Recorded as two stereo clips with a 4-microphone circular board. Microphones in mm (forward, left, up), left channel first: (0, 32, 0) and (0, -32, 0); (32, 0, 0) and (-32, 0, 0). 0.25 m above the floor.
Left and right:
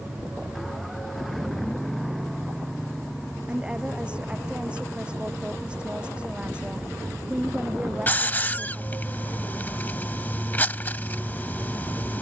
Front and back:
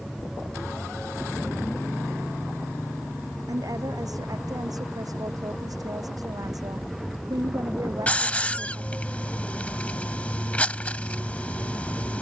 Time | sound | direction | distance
3.5 | a woman speaking | 165° right | ?
8.1 | a hiss | 50° left | ?